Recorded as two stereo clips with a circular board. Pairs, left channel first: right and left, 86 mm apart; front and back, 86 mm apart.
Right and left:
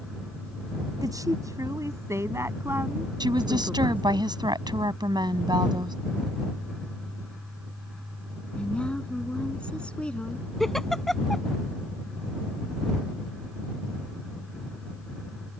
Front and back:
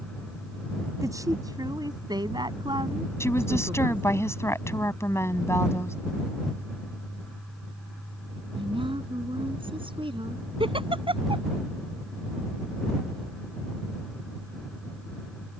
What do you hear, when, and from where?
1.0 s a woman speaking: 130° left; by 4.2 s 160° left
3.2 s a woman speaking: 60° left
8.6 s a woman speaking: 170° right
10.6 s a giggle: 175° right